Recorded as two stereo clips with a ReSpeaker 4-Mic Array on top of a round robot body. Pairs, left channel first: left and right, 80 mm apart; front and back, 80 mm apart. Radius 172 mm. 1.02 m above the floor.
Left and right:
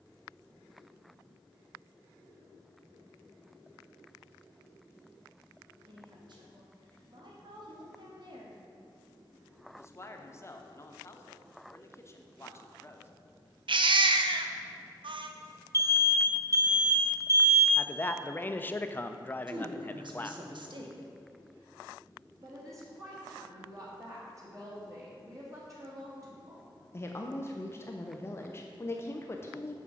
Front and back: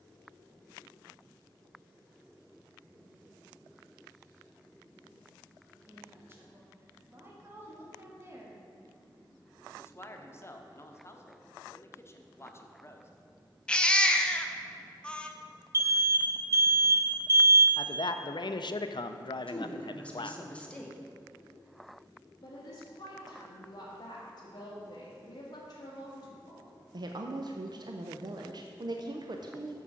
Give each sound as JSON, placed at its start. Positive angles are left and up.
{"t": 5.8, "sound": "a woman speaking", "azimuth_deg": -115, "distance_m": 1.7}
{"t": 9.7, "sound": "a man speaking", "azimuth_deg": 45, "distance_m": 1.0}
{"t": 13.7, "sound": "a baby crying", "azimuth_deg": -75, "distance_m": 0.6}
{"t": 15.7, "sound": "an alarm", "azimuth_deg": 135, "distance_m": 1.4}
{"t": 17.8, "sound": "a man speaking", "azimuth_deg": 25, "distance_m": 0.5}
{"t": 19.5, "sound": "a woman speaking", "azimuth_deg": -75, "distance_m": 1.3}
{"t": 22.4, "sound": "a woman speaking", "azimuth_deg": -40, "distance_m": 1.4}
{"t": 26.9, "sound": "a woman speaking", "azimuth_deg": 150, "distance_m": 0.6}